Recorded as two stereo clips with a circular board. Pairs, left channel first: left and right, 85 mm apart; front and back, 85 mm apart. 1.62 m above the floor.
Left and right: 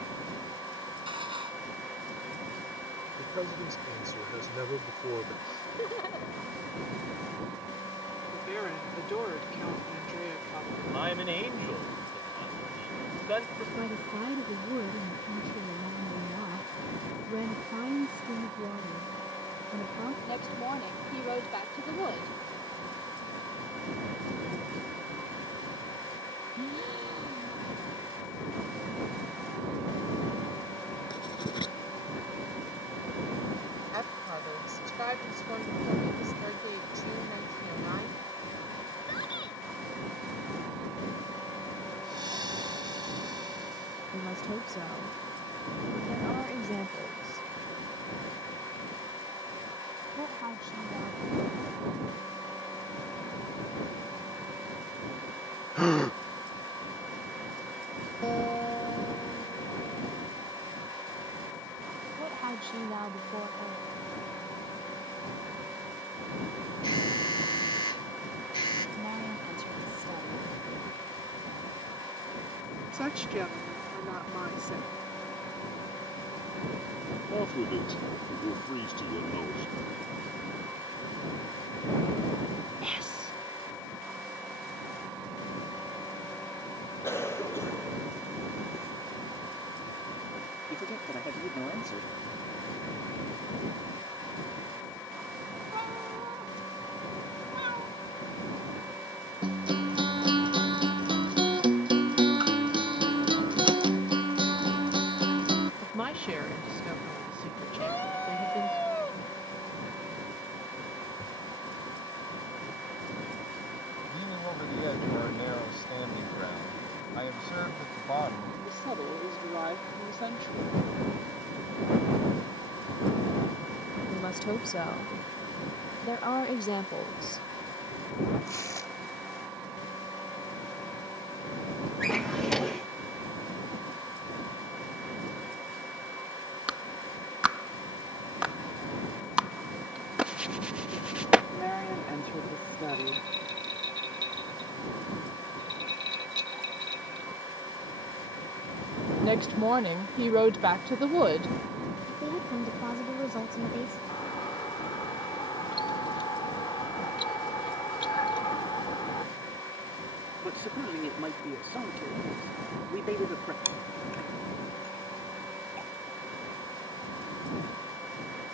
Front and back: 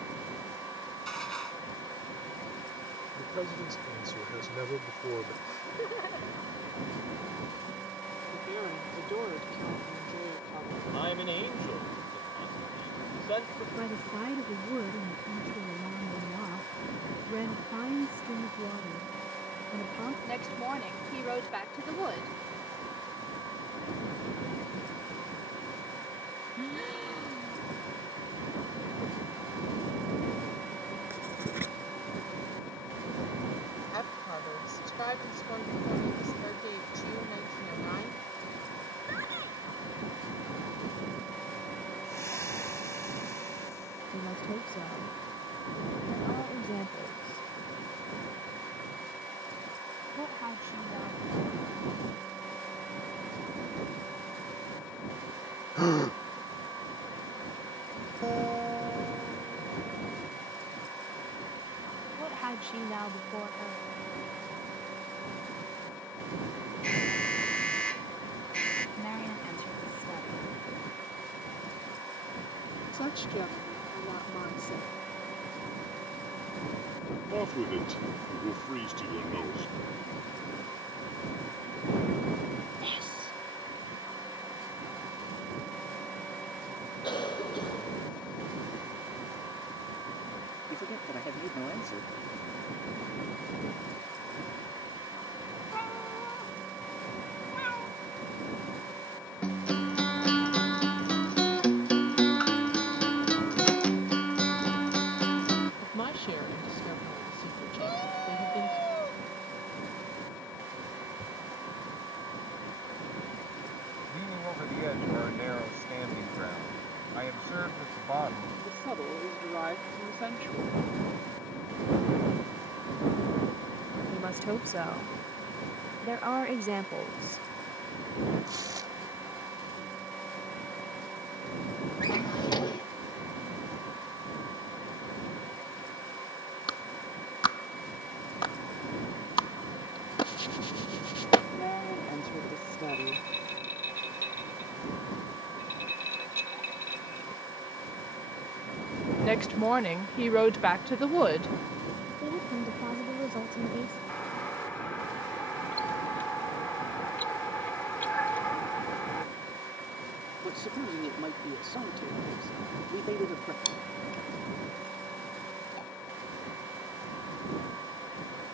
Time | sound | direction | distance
1.1 | dishes clattering | 85° right | ?
3.2 | a man speaking | 140° right | ?
5.5 | laughter | 55° left | ?
8.3 | a woman speaking | 175° left | ?
10.9 | a man speaking | 20° right | ?
13.7 | a woman speaking | 110° right | ?
20.2 | a woman speaking | 85° left | ?
26.6 | a gasp | 95° right | ?
31.1 | writing | 120° left | ?
33.9 | a woman speaking | 45° right | ?
39.1 | a shout | 120° left | ?
42.0 | a splash | 55° right | ?
44.1 | a woman speaking | 5° left | ?
50.2 | a woman speaking | 125° right | ?
55.8 | a gasp | 10° left | ?
58.2 | a guitar | 125° left | ?
62.2 | a woman speaking | 105° right | ?
66.8 | an alarm | 75° left | ?
69.0 | a woman speaking | 70° right | ?
72.9 | a woman speaking | 10° right | ?
77.3 | a man speaking | 100° left | ?
82.8 | whispering | 170° right | ?
87.0 | a cough | 30° left | ?
90.7 | a man speaking | 50° left | ?
95.7 | a cat meowing | 65° right | ?
99.4 | a guitar | 75° right | ?
105.8 | a woman speaking | 15° right | ?
107.8 | a scream | 25° left | ?
111.2 | a thud | 30° left | ?
114.1 | a man speaking | 115° left | ?
118.6 | a woman speaking | 110° right | ?
124.1 | a woman speaking | 115° left | ?
128.4 | tearing paper | 140° left | ?
132.0 | a drawer | 10° left | ?
136.7 | a clap | 15° right | ?
141.5 | a woman speaking | 20° left | ?
142.8 | a rattle | 115° right | ?
149.2 | a woman speaking | 80° right | ?
152.1 | a woman speaking | 165° right | ?
154.1 | a doorbell | 70° left | ?
160.4 | a man speaking | 160° right | ?
163.7 | chewing | 25° right | ?